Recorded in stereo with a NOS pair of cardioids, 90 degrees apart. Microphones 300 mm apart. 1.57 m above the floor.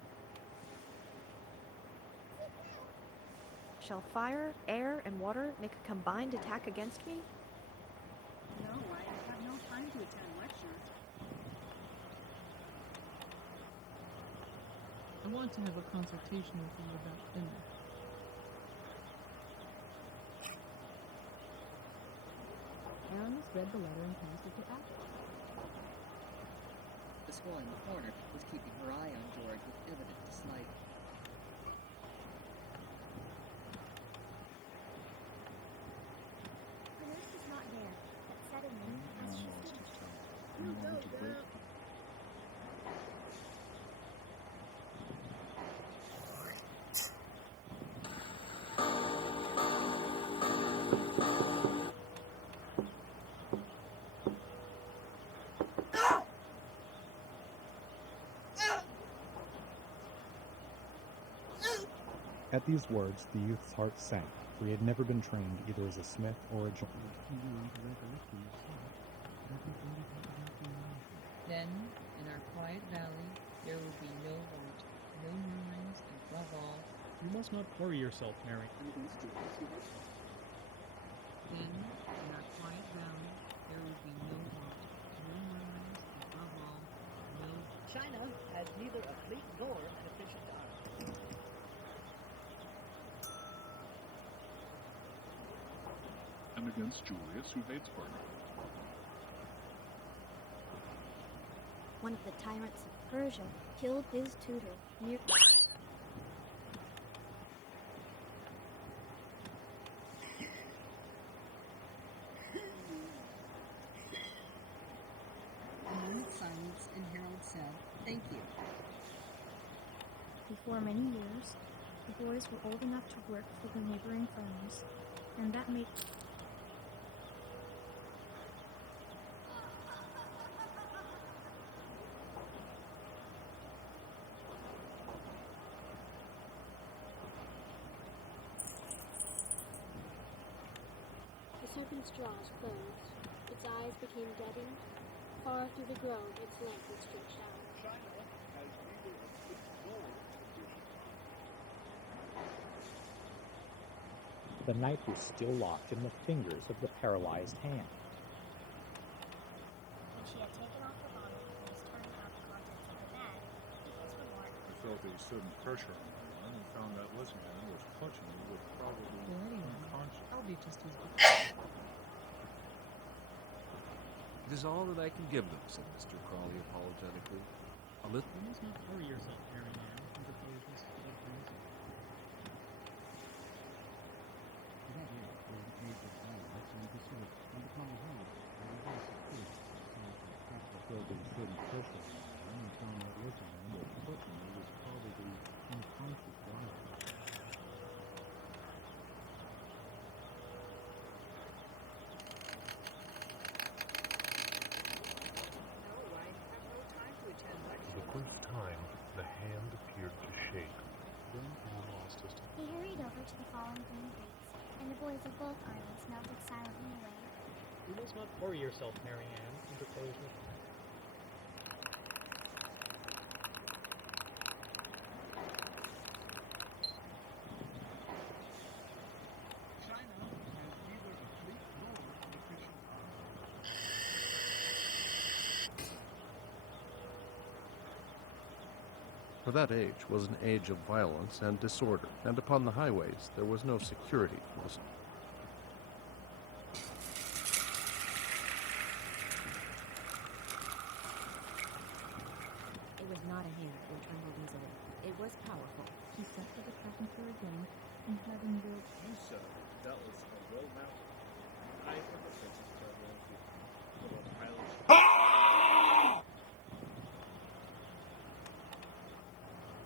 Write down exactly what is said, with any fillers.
Shall fire, air, and water make a combined attack against me? No, I have no time to attend lectures. I want to have a consultation with you about dinner. Aramis read the letter and passed it to Athos. The squaw in the corner was keeping her eye on George with evident dislike. The nurse is not there, but suddenly, as she speaks, you go, girl. At these words, the youth's heart sank, for he had never been trained either as a smith or a joiner. Then, in our quiet valley, there will be no want, no noise, and above all... You must not worry yourself, Mary. Then, in our quiet valley, there will be no want, no noise, and above all, no... China has neither a fleet nor an efficient army. And against Julius, who hates Sparta. One of the tyrants of Persia killed his tutor near... A moment's silence, and Harold said, "Thank you." Before many years, the boys were old enough to work for the neighboring farms, and that made... The serpent's jaws closed, its eyes became deadened, far through the grove its length was stretched out. China has neither a fleet nor a The knife was still locked in the fingers of the paralyzed hand. When she had taken off her bonnet and was turning out the contents of the bag, it was remarked. I felt a sudden pressure on my arm and found that Leslie hand was clutching me with probably well, anyway, unconscious. I'll be just as good. It is all that I can give them, said Mister Crawley apologetically. A little. You must not worry yourself, Mary Ann, interposed Missus Wilkins. That is, where the page of dialogue, and you sort of on the common home, and you have some kids, I felt a sudden pressure on my arm and found that Leslie hand was clutching me with probably unconscious violence. He hurried over to the fallen green gates, and the boys of both armies melted silently away. You must not worry yourself, Mary Ann, interposed Mister China has neither a fleet nor an efficient army. For that age was an age of violence and disorder, and upon the highways there was no security for us. It was not a hand that trembled easily. It was powerful. He stepped to the carpenter again, and having built... You, sir, doubtless a well-mounted. I heard the princess traveling with the pilot...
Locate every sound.
2.3 s a child speaking: 25° right
3.8 s a woman speaking: straight ahead
8.5 s a woman speaking: 45° left
15.2 s a woman speaking: 45° right
20.4 s a zipper: 25° right
23.1 s a woman speaking: 55° left
27.3 s a woman speaking: 30° right
31.7 s a piano: 30° left
37.0 s a woman speaking: 40° right
38.8 s a man speaking: 40° left
40.6 s a child speaking: 45° right
46.1 s throat clearing: 10° right
48.0 s a chime: 15° left
50.9 s knocking: 65° right
55.9 s a shout: straight ahead
62.5 s a man speaking: 25° right
67.0 s a man speaking: 50° right
71.5 s a woman speaking: 30° right
77.2 s a man speaking: 40° right
78.8 s a man speaking: 15° right
81.5 s a woman speaking: 65° right
87.9 s a man speaking: 25° right
90.8 s a rattle: 25° right
93.2 s a buzzer: 10° left
96.6 s a man speaking: 5° right
102.0 s a woman speaking: straight ahead
105.3 s a siren: 5° left
110.2 s a gasp: 25° right
115.9 s a woman speaking: 30° right
120.5 s a woman speaking: 40° left
126.0 s crushing: 15° right
129.4 s laughter: 50° right
138.6 s keys jangling: 10° left
141.6 s a woman speaking: 20° left
147.8 s a man speaking: 25° left
154.7 s a man speaking: 25° left
160.1 s a woman speaking: 70° right
164.7 s a man speaking: 45° right
169.3 s a woman speaking: 35° right
171.2 s a sneeze: straight ahead
174.5 s a man speaking: 55° right
178.3 s a man speaking: 45° right
184.9 s a man speaking: 30° right
190.7 s a man speaking: 25° right
197.0 s a camera shutter: 40° left
202.2 s a squeak: 30° right
205.7 s a woman speaking: 30° right
207.9 s a man speaking: 5° right
211.3 s a man speaking: 15° right
212.6 s a woman speaking: straight ahead
217.9 s a man speaking: 5° left
220.4 s ticking: 5° left
226.8 s a chime: 15° right
229.8 s a man speaking: 35° right
233.6 s a drill: 25° right
235.8 s a gunshot: 30° left
239.5 s a man speaking: 65° left
243.8 s a thud: 55° right
246.7 s frying: 65° right
253.0 s a woman speaking: 70° right
256.1 s a woman speaking: 35° right
259.0 s a man speaking: 35° left
264.9 s a scream: 25° left